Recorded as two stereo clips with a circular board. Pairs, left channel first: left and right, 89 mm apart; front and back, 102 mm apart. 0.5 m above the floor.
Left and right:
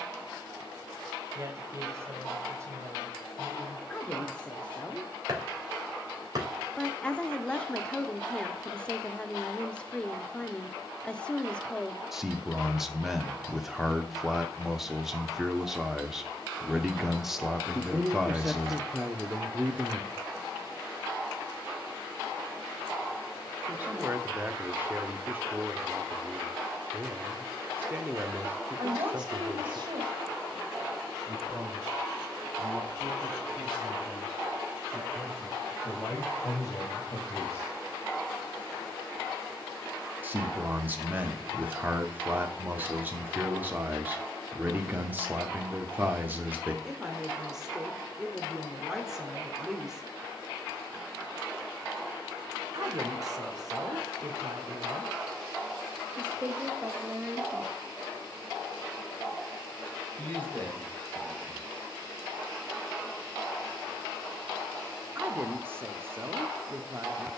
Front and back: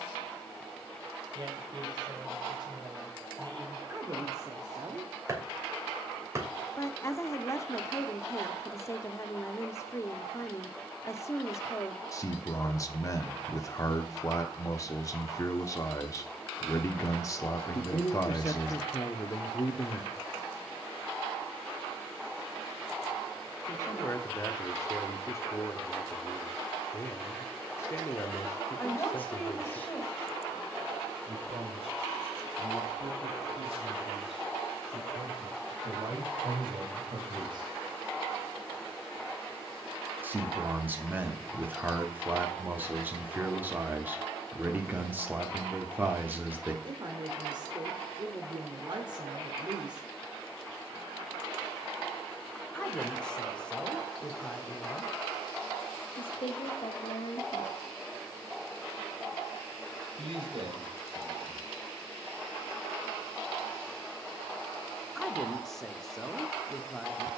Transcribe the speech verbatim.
I didn't say so. But as I had left my coat in camp for the sake of having my limbs free and climbing as soon as cold, see bronzed men with hard, flat muscles and fearless eyes, ready guns slapping their thighs as they tells her don't breathe in it. Somewhere at the back of the shed, he just poured a block of wood. Yeah, standing on that, he thinks something will shift. We promise. We will keep this peace in peace. We answer the right emblem of his. See bronzed men with hard, flat muscles and fearless eyes, ready guns slapping their thighs as they... If I make a mistake, it will be on the right side at least. I didn't say so, replied the man. His figure fell at her feet. He is dead. I didn't say so, replied the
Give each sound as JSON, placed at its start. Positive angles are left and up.
{"t": 1.4, "sound": "a man speaking", "azimuth_deg": -145, "distance_m": 3.0}
{"t": 3.9, "sound": "a woman speaking", "azimuth_deg": 155, "distance_m": 1.3}
{"t": 5.3, "sound": "chopping", "azimuth_deg": -120, "distance_m": 2.5}
{"t": 6.8, "sound": "a woman speaking", "azimuth_deg": 25, "distance_m": 0.7}
{"t": 12.1, "sound": "a man speaking", "azimuth_deg": -5, "distance_m": 0.8}
{"t": 17.7, "sound": "a man speaking", "azimuth_deg": -20, "distance_m": 0.9}
{"t": 23.7, "sound": "a man speaking", "azimuth_deg": -40, "distance_m": 0.9}
{"t": 28.8, "sound": "a woman speaking", "azimuth_deg": -75, "distance_m": 2.5}
{"t": 31.3, "sound": "a man speaking", "azimuth_deg": 170, "distance_m": 4.0}
{"t": 35.8, "sound": "a man speaking", "azimuth_deg": 145, "distance_m": 3.5}
{"t": 40.2, "sound": "a man speaking", "azimuth_deg": -135, "distance_m": 0.9}
{"t": 46.8, "sound": "a woman speaking", "azimuth_deg": -175, "distance_m": 1.6}
{"t": 52.7, "sound": "a woman speaking", "azimuth_deg": -75, "distance_m": 1.5}
{"t": 56.2, "sound": "a woman speaking", "azimuth_deg": -20, "distance_m": 1.9}
{"t": 60.2, "sound": "a man speaking", "azimuth_deg": 160, "distance_m": 3.0}
{"t": 65.2, "sound": "a woman speaking", "azimuth_deg": -85, "distance_m": 0.7}